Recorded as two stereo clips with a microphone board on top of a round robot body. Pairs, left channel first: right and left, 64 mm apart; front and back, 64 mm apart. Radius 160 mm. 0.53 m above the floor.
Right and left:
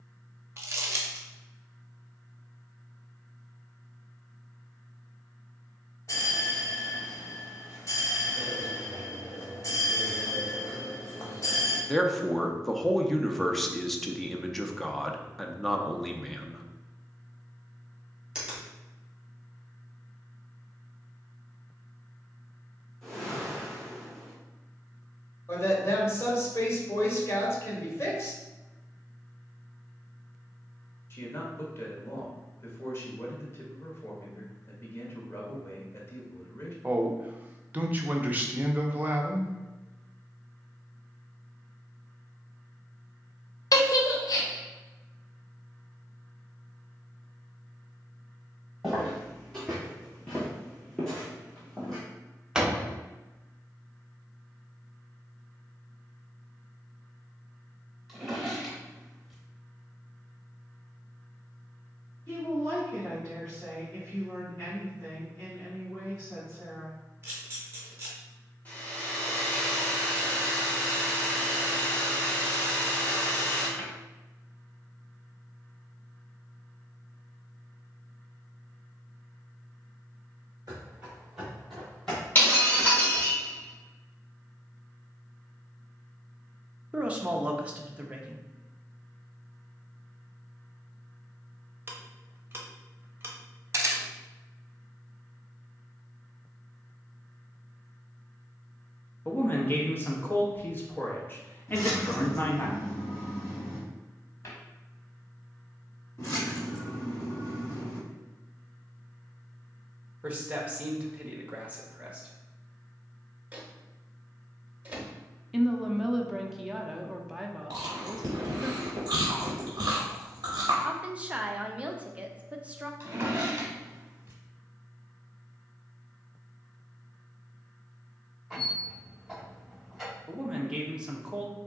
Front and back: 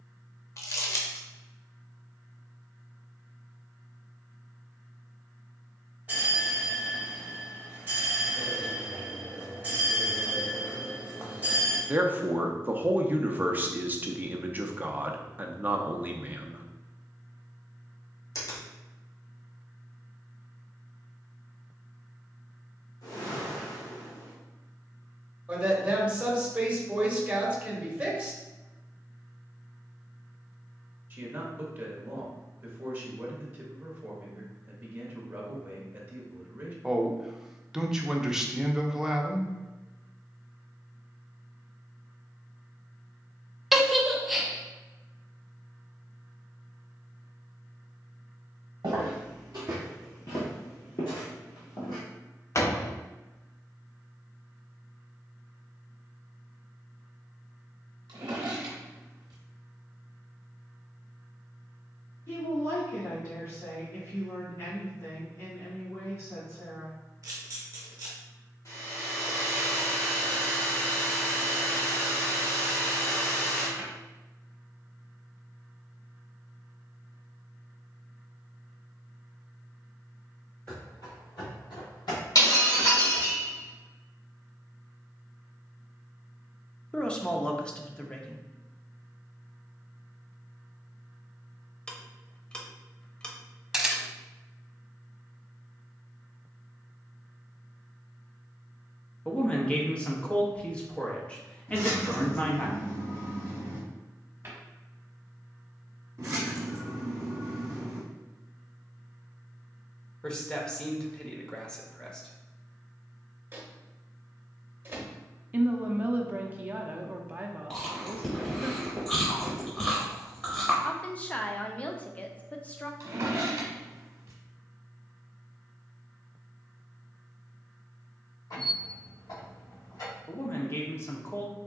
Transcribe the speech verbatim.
Therefore, the whole universe is to the image of God, and not only man. Or that them subspace Boy Scouts can be fixed? She had not looked at it long before she wetted the tip of her forefinger and began to rub away at the obliteration. Oh, don't you understand, Uncle Alan? He will like it, I dare say, if he learned anything in any way, said Sarah. Throw a small locust into the rigging. A woman gave me some cold peas porridge, and it burned my mouth. Her step seemed to pity the grass it pressed. In the lamella branchiata, or bivalve schools, often shy on meal tickets, but strong. A woman gave me some cold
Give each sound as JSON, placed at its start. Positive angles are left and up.
{"t": 0.6, "sound": "crumpling", "azimuth_deg": 40, "distance_m": 0.7}
{"t": 6.1, "sound": "a bell", "azimuth_deg": -115, "distance_m": 1.4}
{"t": 11.9, "sound": "a man speaking", "azimuth_deg": -175, "distance_m": 0.7}
{"t": 18.4, "sound": "a finger snap", "azimuth_deg": 10, "distance_m": 2.0}
{"t": 23.0, "sound": "a whoosh", "azimuth_deg": -5, "distance_m": 1.5}
{"t": 25.5, "sound": "a woman speaking", "azimuth_deg": -115, "distance_m": 1.4}
{"t": 31.1, "sound": "a man speaking", "azimuth_deg": -125, "distance_m": 1.1}
{"t": 36.8, "sound": "a man speaking", "azimuth_deg": 110, "distance_m": 0.7}
{"t": 43.7, "sound": "a giggle", "azimuth_deg": -90, "distance_m": 0.7}
{"t": 48.8, "sound": "footsteps", "azimuth_deg": 180, "distance_m": 0.8}
{"t": 52.5, "sound": "a door slam", "azimuth_deg": 15, "distance_m": 0.7}
{"t": 58.1, "sound": "a drawer", "azimuth_deg": 175, "distance_m": 0.7}
{"t": 62.3, "sound": "a woman speaking", "azimuth_deg": -20, "distance_m": 1.9}
{"t": 67.2, "sound": "a camera shutter", "azimuth_deg": 145, "distance_m": 0.6}
{"t": 68.7, "sound": "a hair dryer", "azimuth_deg": -30, "distance_m": 1.6}
{"t": 73.8, "sound": "a cupboard door", "azimuth_deg": -160, "distance_m": 1.3}
{"t": 80.7, "sound": "running footsteps", "azimuth_deg": 65, "distance_m": 0.5}
{"t": 82.3, "sound": "breaking glass", "azimuth_deg": -30, "distance_m": 1.8}
{"t": 86.9, "sound": "a man speaking", "azimuth_deg": 50, "distance_m": 0.7}
{"t": 91.9, "sound": "ticking", "azimuth_deg": 65, "distance_m": 0.9}
{"t": 93.7, "sound": "a camera shutter", "azimuth_deg": 105, "distance_m": 0.9}
{"t": 99.2, "sound": "a man speaking", "azimuth_deg": -60, "distance_m": 1.1}
{"t": 101.7, "sound": "a splash", "azimuth_deg": -50, "distance_m": 1.5}
{"t": 104.4, "sound": "a cupboard door", "azimuth_deg": -130, "distance_m": 1.1}
{"t": 106.2, "sound": "a splash", "azimuth_deg": -135, "distance_m": 1.0}
{"t": 110.2, "sound": "a man speaking", "azimuth_deg": 60, "distance_m": 0.9}
{"t": 113.5, "sound": "a microwave", "azimuth_deg": 140, "distance_m": 1.0}
{"t": 115.5, "sound": "a woman speaking", "azimuth_deg": 170, "distance_m": 0.7}
{"t": 117.7, "sound": "chewing", "azimuth_deg": 85, "distance_m": 0.6}
{"t": 120.8, "sound": "a woman speaking", "azimuth_deg": 45, "distance_m": 0.6}
{"t": 123.0, "sound": "a drawer", "azimuth_deg": 140, "distance_m": 1.0}
{"t": 128.5, "sound": "a squeak", "azimuth_deg": 0, "distance_m": 2.0}
{"t": 130.3, "sound": "a man speaking", "azimuth_deg": 20, "distance_m": 0.7}